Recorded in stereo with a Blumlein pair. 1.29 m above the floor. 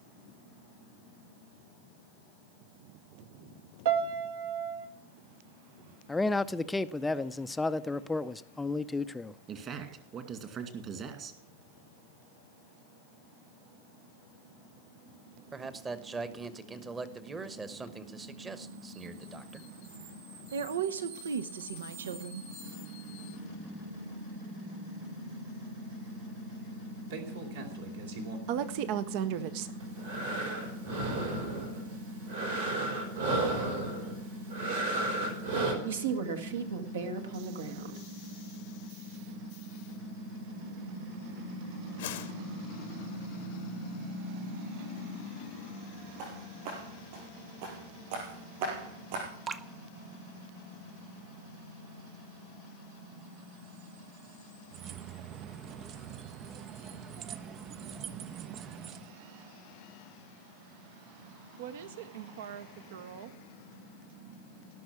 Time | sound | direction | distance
3.9 | a piano | 55° right | 1.1 m
6.1 | a man speaking | 10° left | 0.5 m
9.5 | a man speaking | 30° right | 2 m
15.5 | a man speaking | 15° right | 1.2 m
20.5 | a woman speaking | 65° right | 0.6 m
27.1 | a man speaking | 65° right | 3.5 m
28.5 | a woman speaking | 45° right | 0.7 m
29.8 | breathing | 65° right | 4 m
35.8 | a woman speaking | 65° right | 1.5 m
42.0 | a whoosh | 55° left | 0.9 m
46.2 | footsteps | 45° right | 5 m
49.5 | dripping | 20° right | 0.7 m
54.7 | keys jangling | 35° right | 0.5 m
61.6 | a woman speaking | 55° right | 1.0 m